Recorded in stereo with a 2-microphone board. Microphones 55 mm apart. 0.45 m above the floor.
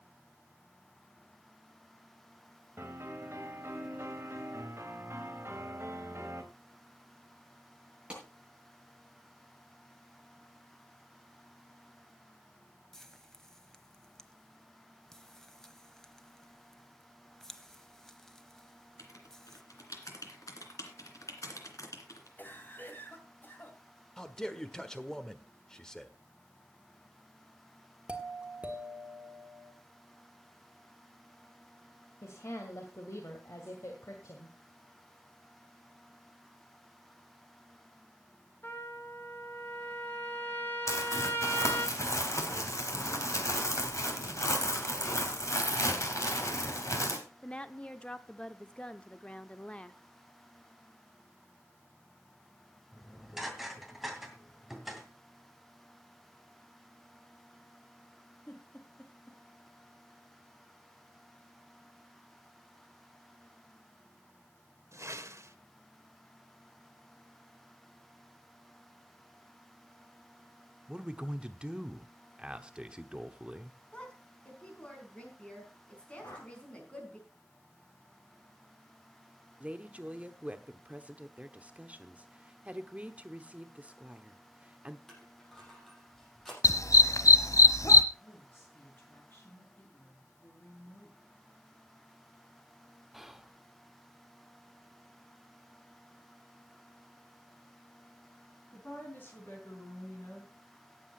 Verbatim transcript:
How dare you touch a woman, she said. His hand left the lever as if it pricked him. The mountaineer dropped the butt of his gun to the ground and laughed. What are we going to do? Asked Stacy dolefully. What? If people are to drink beer, it stands to reason that good beer... Lady Julia, who had been present at their discussions, had agreed to receive the squire, and... Goodbye, Miss Rebecca Rowena.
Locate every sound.
2.8 s a piano: 50° right (ahead or behind), 2.5 m
8.1 s a clap: 15° right (ahead or behind), 6.5 m
12.9 s frying: 10° left (ahead or behind), 0.9 m
19.0 s writing: 80° left, 2.5 m
22.4 s a cough: 35° left (ahead or behind), 2.5 m
24.2 s a man speaking: 10° left (ahead or behind), 1.4 m
28.1 s a doorbell: 20° right (ahead or behind), 1.5 m
32.2 s a woman speaking: 60° left (ahead or behind), 2 m
38.6 s a trumpet: 40° left (ahead or behind), 1.8 m
40.9 s crumpling: 65° left (ahead or behind), 3 m
47.4 s a woman speaking: 20° left (ahead or behind), 0.7 m
52.9 s dishes clattering: 5° right (ahead or behind), 2.5 m
58.5 s a giggle: 35° left (ahead or behind), 3.5 m
64.9 s a whoosh: 65° right (ahead or behind), 0.9 m
70.9 s a man speaking: 20° right (ahead or behind), 0.8 m
73.9 s a woman speaking: 20° left (ahead or behind), 4.5 m
76.2 s a whoosh: 80° left, 3.5 m
79.6 s a woman speaking: 25° right (ahead or behind), 0.9 m
85.1 s crushing: 5° left (ahead or behind), 5.5 m
86.6 s a dog barking: 70° left (ahead or behind), 0.9 m
88.1 s a woman speaking: 50° left (ahead or behind), 6.5 m
93.1 s whispering: 5° right (ahead or behind), 0.8 m
98.7 s a woman speaking: 35° left (ahead or behind), 4 m